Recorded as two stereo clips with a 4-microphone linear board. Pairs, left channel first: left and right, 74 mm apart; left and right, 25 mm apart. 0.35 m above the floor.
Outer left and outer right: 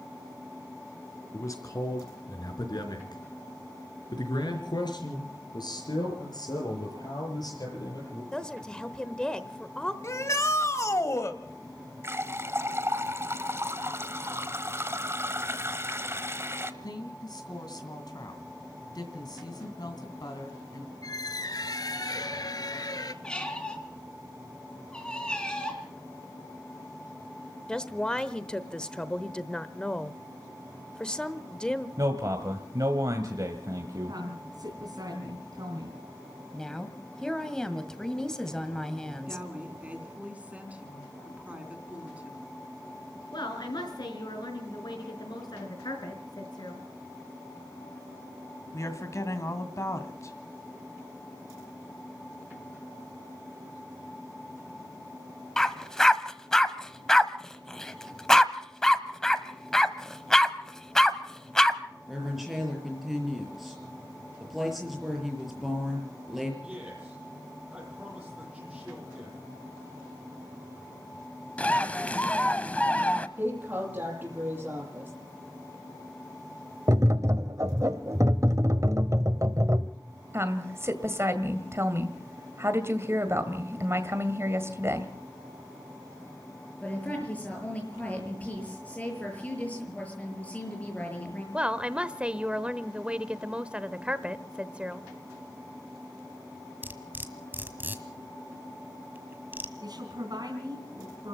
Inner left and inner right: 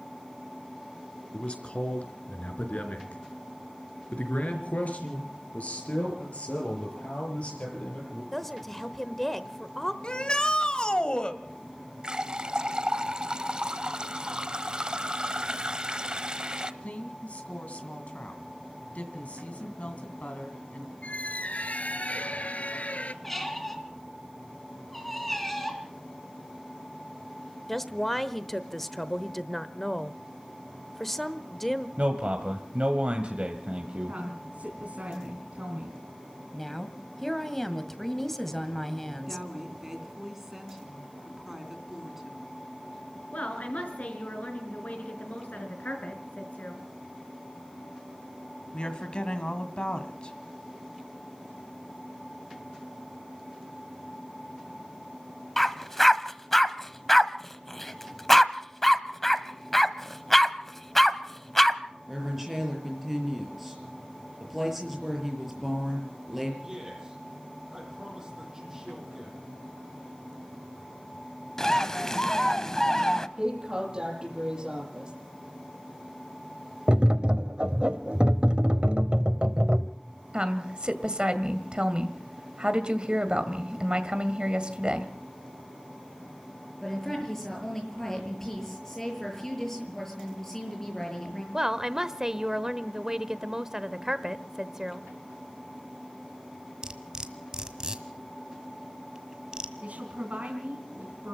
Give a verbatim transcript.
It was called an epidemic. But the grand question was still unsettled of how this epidemic would... Those are to help him dig for all... No! Clean and score small trout. Dip in seasoned melted butter and... Just why he took this trouble he did not know. For some dim... No, Papa. No wine today, thank you. Come, sit beside me. Tell me. Now, here I am with three nieces on my hands. Dowey faithfully sent you a private bulletin. Well, I must say you are learning the way to get the most out of the carpet, said Cyril. We are forgetting all about it. Reverend Shaler continues. The places where he was born, laid... Yes, I promise that you shall get. He called Doctor Gray's office. Come, sit beside me. Tell me, how did you hear about me and my coming here yesterday? But in front he saw only quiet and peace, save for a few distant horsemen who seemed to be riding at random. Well, I must say you are learning the way to get the most out of the carpet, said Cyril. We shall provide you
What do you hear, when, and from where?
1.3 s a man speaking: 50° left (ahead or behind), 4 m; by 8.2 s 55° left (ahead or behind), 7.5 m
8.3 s a woman speaking: 10° left (ahead or behind), 1.0 m
10.0 s a shout: 40° left (ahead or behind), 1.5 m
12.0 s a running tap: 35° right (ahead or behind), 1.0 m
16.8 s a woman speaking: 70° left (ahead or behind), 2.5 m
21.0 s a squeak: 70° left (ahead or behind), 0.9 m
23.2 s a squeak: 10° left (ahead or behind), 3 m
27.7 s a woman speaking: 10° left (ahead or behind), 0.9 m
32.0 s a man speaking: 55° right (ahead or behind), 1.6 m
34.1 s a woman speaking: 65° right (ahead or behind), 3.5 m
36.5 s a woman speaking: 10° left (ahead or behind), 1.9 m
39.3 s a woman speaking: 20° right (ahead or behind), 3.5 m
43.3 s a woman speaking: 75° left (ahead or behind), 5 m
48.7 s a woman speaking: 45° left (ahead or behind), 2.0 m
55.6 s a dog barking: 10° left (ahead or behind), 0.9 m
62.1 s a woman speaking: 5° right (ahead or behind), 6 m
66.6 s a man speaking: 10° right (ahead or behind), 9 m
71.6 s a bird: 20° left (ahead or behind), 0.8 m
73.4 s a woman speaking: 25° right (ahead or behind), 8.5 m
76.9 s tapping: 50° right (ahead or behind), 0.9 m
80.3 s a woman speaking: 40° right (ahead or behind), 2 m
86.8 s a woman speaking: 20° left (ahead or behind), 7 m
91.5 s a woman speaking: 15° right (ahead or behind), 0.9 m
96.8 s cutlery clinking: 30° right (ahead or behind), 1.4 m
99.8 s a woman speaking: 70° right (ahead or behind), 4 m